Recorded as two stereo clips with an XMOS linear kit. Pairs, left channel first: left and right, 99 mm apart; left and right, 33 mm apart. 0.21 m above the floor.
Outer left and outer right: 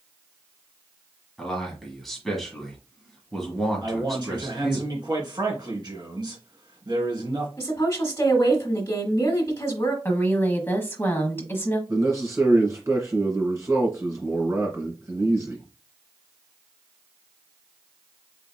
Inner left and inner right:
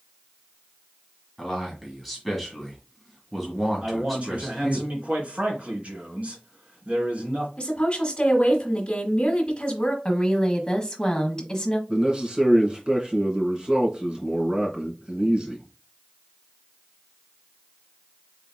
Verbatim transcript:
Calliope, especially, was wont to I want express you to answer me quite frankly, Jones. There is nothing... I suppose she'll stay away from the game merely because we're... A relay this wound is no... The necessary inspection of the results is more rapid and easy.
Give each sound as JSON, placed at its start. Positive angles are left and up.
{"t": 1.4, "sound": "a man speaking", "side_deg": 0, "distance_m": 1.6}
{"t": 3.8, "sound": "a man speaking", "side_deg": -45, "distance_m": 2.5}
{"t": 7.6, "sound": "a woman speaking", "side_deg": 35, "distance_m": 1.2}
{"t": 10.1, "sound": "a woman speaking", "side_deg": 20, "distance_m": 1.0}
{"t": 11.9, "sound": "a man speaking", "side_deg": -30, "distance_m": 2.0}